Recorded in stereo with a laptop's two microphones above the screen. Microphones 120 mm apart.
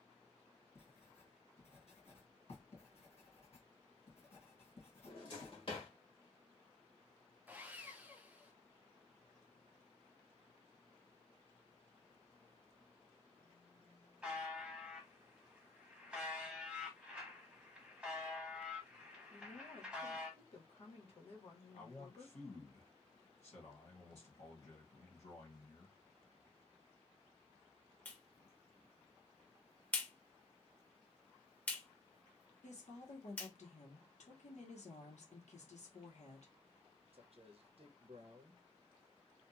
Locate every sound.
0.8 s writing: 60° left (ahead or behind), 1.6 m
5.1 s a drawer: 50° left (ahead or behind), 1.1 m
7.5 s sawing: 15° right (ahead or behind), 0.7 m
14.2 s a buzzer: 10° right (ahead or behind), 0.9 m
19.3 s a woman speaking: 55° left (ahead or behind), 1.3 m
21.7 s a man speaking: 65° left (ahead or behind), 1.5 m
28.1 s a clap: 15° left (ahead or behind), 1.0 m
32.6 s a woman speaking: 70° left (ahead or behind), 1.1 m
37.1 s a man speaking: 55° right (ahead or behind), 0.7 m